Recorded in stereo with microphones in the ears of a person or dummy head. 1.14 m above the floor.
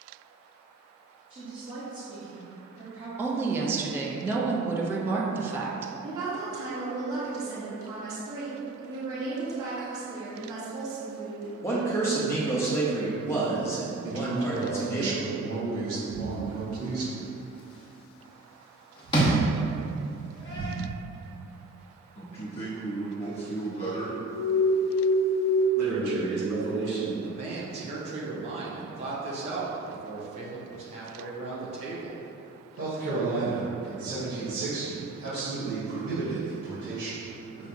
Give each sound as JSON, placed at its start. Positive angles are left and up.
{"t": 1.3, "sound": "a woman speaking", "side_deg": -30, "distance_m": 0.9}
{"t": 3.2, "sound": "a woman speaking", "side_deg": -10, "distance_m": 0.5}
{"t": 6.0, "sound": "a woman speaking", "side_deg": -20, "distance_m": 0.7}
{"t": 11.6, "sound": "a man speaking", "side_deg": 10, "distance_m": 0.7}
{"t": 14.0, "sound": "a man speaking", "side_deg": -75, "distance_m": 1.5}
{"t": 16.1, "sound": "a thud", "side_deg": 35, "distance_m": 0.9}
{"t": 22.1, "sound": "a man speaking", "side_deg": 30, "distance_m": 1.3}
{"t": 24.3, "sound": "an alarm", "side_deg": 15, "distance_m": 0.7}
{"t": 25.8, "sound": "a man speaking", "side_deg": -60, "distance_m": 1.4}
{"t": 27.2, "sound": "a man speaking", "side_deg": -35, "distance_m": 0.7}
{"t": 32.8, "sound": "a man speaking", "side_deg": -70, "distance_m": 1.4}